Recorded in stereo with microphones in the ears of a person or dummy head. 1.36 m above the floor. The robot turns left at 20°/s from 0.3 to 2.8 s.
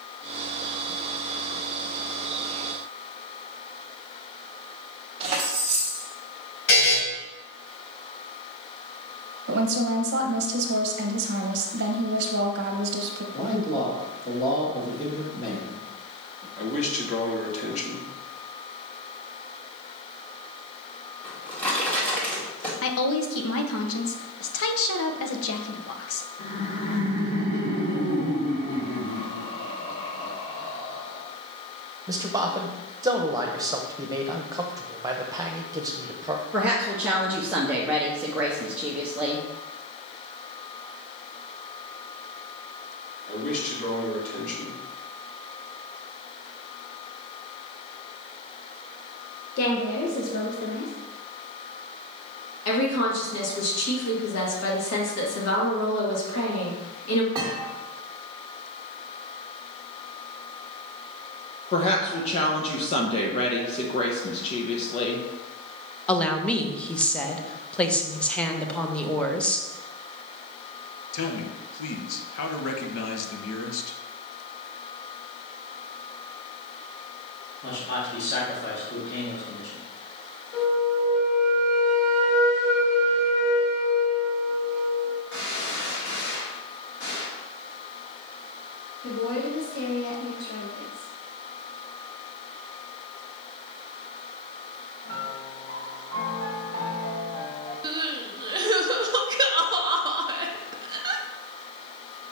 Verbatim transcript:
But when Sir Lancelot missed his horse and his harness, then he wished well God was displeased. Blind law, the law of the ignorant man. I wish to draw your attention. I always keep my conscience as tight shut up as a jack-in-the-box. Mister Boffin, don't allow yourself to be made uncomfortable by the pang it gives me to per- Perhaps we'll challenge you someday, ready? Said Grace mischievously. I wish to draw your attention. Danglars is Rose the Nice. Every consciousness was chiefly possessed by the sense that Savonarola was praying in a... Perhaps we'll challenge you someday, ready? Said Grace mischievously. Allow me, he said, placing his hand upon the oars. Tell me, please, how to recognize the nearest? Much ought to be sacrificed to obtain this condition. Devoid of hysteria and extravagance.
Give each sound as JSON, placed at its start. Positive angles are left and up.
{"t": 5.2, "sound": "keys jangling", "side_deg": -30, "distance_m": 1.5}
{"t": 6.7, "sound": "a buzzer", "side_deg": 60, "distance_m": 2.0}
{"t": 9.5, "sound": "a woman speaking", "side_deg": -65, "distance_m": 1.1}
{"t": 13.3, "sound": "a man speaking", "side_deg": 25, "distance_m": 2.5}
{"t": 16.6, "sound": "a man speaking", "side_deg": 40, "distance_m": 1.8}
{"t": 21.2, "sound": "a drawer", "side_deg": 10, "distance_m": 1.7}
{"t": 22.8, "sound": "a woman speaking", "side_deg": 75, "distance_m": 0.9}
{"t": 26.4, "sound": "laughter", "side_deg": 40, "distance_m": 1.4}
{"t": 32.1, "sound": "a man speaking", "side_deg": -20, "distance_m": 0.7}
{"t": 36.5, "sound": "a woman speaking", "side_deg": -5, "distance_m": 0.8}
{"t": 43.3, "sound": "a man speaking", "side_deg": 50, "distance_m": 3.0}
{"t": 49.6, "sound": "a woman speaking", "side_deg": 55, "distance_m": 1.1}
{"t": 52.6, "sound": "a woman speaking", "side_deg": 85, "distance_m": 2.0}
{"t": 57.4, "sound": "a thud", "side_deg": -25, "distance_m": 1.6}
{"t": 61.7, "sound": "a woman speaking", "side_deg": 35, "distance_m": 0.7}
{"t": 66.1, "sound": "a woman speaking", "side_deg": 10, "distance_m": 0.7}
{"t": 71.1, "sound": "a man speaking", "side_deg": 70, "distance_m": 1.1}
{"t": 77.6, "sound": "a man speaking", "side_deg": 55, "distance_m": 2.0}
{"t": 80.5, "sound": "a flute", "side_deg": 35, "distance_m": 3.0}
{"t": 85.3, "sound": "a gunshot", "side_deg": 65, "distance_m": 2.0}
{"t": 89.0, "sound": "a woman speaking", "side_deg": 65, "distance_m": 1.8}
{"t": 95.0, "sound": "a piano", "side_deg": 55, "distance_m": 2.0}
{"t": 97.8, "sound": "crying", "side_deg": -25, "distance_m": 0.6}